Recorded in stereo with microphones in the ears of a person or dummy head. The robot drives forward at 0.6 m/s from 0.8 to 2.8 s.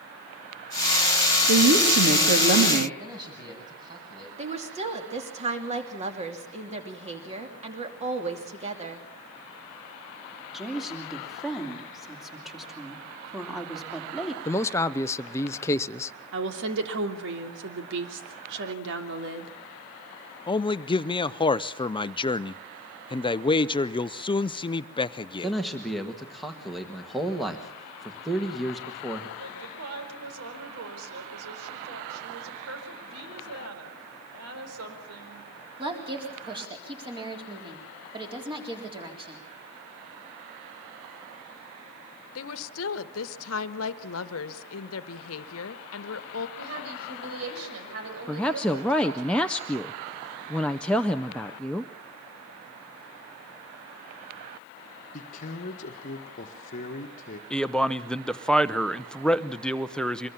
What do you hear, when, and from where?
1.5 s a woman speaking: 65° right (ahead or behind), 2 m; by 2.9 s 45° right (ahead or behind), 2.5 m
3.0 s a man speaking: 25° right (ahead or behind), 8 m
4.4 s a woman speaking: 30° right (ahead or behind), 2.5 m
10.5 s a woman speaking: centre (ahead or behind), 2.5 m
14.4 s a man speaking: 15° left (ahead or behind), 0.6 m
16.3 s a woman speaking: 70° right (ahead or behind), 3 m
20.5 s a man speaking: 25° left (ahead or behind), 0.5 m
25.4 s a man speaking: centre (ahead or behind), 1.4 m
29.4 s a woman speaking: 85° right, 4.5 m
35.8 s a woman speaking: 20° right (ahead or behind), 3.5 m
42.4 s a woman speaking: 80° left, 1.2 m
46.6 s a woman speaking: 85° right, 6.5 m
48.3 s a woman speaking: centre (ahead or behind), 0.5 m
55.1 s a man speaking: 40° left (ahead or behind), 1.5 m
57.5 s a man speaking: 5° left (ahead or behind), 0.7 m